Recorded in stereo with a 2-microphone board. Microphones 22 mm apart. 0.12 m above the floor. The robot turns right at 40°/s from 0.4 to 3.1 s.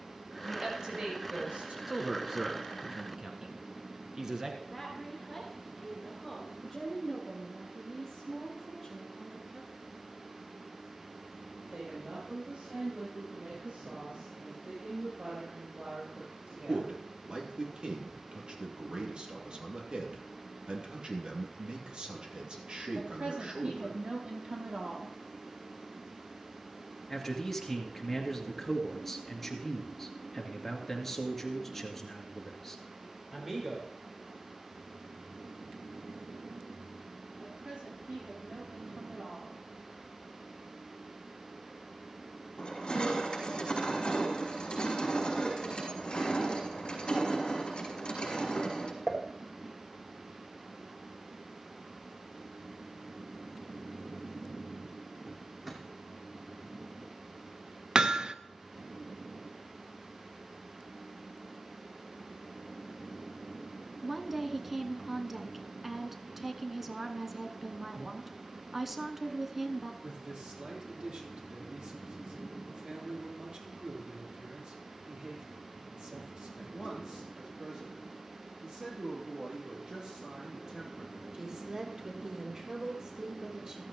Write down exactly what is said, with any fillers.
Be up to date first. It's over, sir. Return the captain. Easy, Zach. That brief hike paid the cost. The German nobleman left a really small fortune on the cover. Take enough of the same liquid to make a sauce and thicken with butter and flour cooked together. Would, like the king, touch the greatest stars on the head, and touching them make such heads shake on their shoulder. At present, he had no income at all. After these came commanders of the cohorts and tribunes, having about them soldiers chosen out of the rest. Amigo. At present, he had no income at all. One day he came upon deck, and, taking his arm as had been my wont, I sauntered with him back. With this slight addition to their resources, the family were much improved in appearance, behavior, and self-respect. Once, as president, he said to a boy who had just signed the temperament. He slept with the untroubled sleep of a child.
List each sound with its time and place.
0.4 s a woman speaking: 160° right, 7 m; by 1.8 s 105° right, 7 m
1.9 s a man speaking: 20° right (ahead or behind), 1.3 m; by 4.5 s 25° right (ahead or behind), 1.3 m
4.6 s a woman speaking: 10° left (ahead or behind), 2.5 m
6.6 s a woman speaking: centre (ahead or behind), 3.5 m
11.7 s a woman speaking: 70° right (ahead or behind), 5.5 m
16.7 s a man speaking: 50° right (ahead or behind), 2.5 m
22.9 s a woman speaking: 70° right (ahead or behind), 4 m
27.1 s a man speaking: 10° left (ahead or behind), 2 m
33.3 s a man speaking: 15° right (ahead or behind), 4 m
37.4 s a woman speaking: 70° right (ahead or behind), 5 m
42.6 s crushing: 50° left (ahead or behind), 4.5 m
49.1 s dishes clattering: 5° right (ahead or behind), 1.8 m
55.3 s a drawer: 10° right (ahead or behind), 2.5 m
58.0 s hammering: 40° right (ahead or behind), 0.5 m
64.0 s a woman speaking: 10° right (ahead or behind), 1.1 m
70.0 s a man speaking: 50° right (ahead or behind), 3.5 m
76.7 s a man speaking: 40° right (ahead or behind), 3 m
81.3 s a woman speaking: 35° right (ahead or behind), 4 m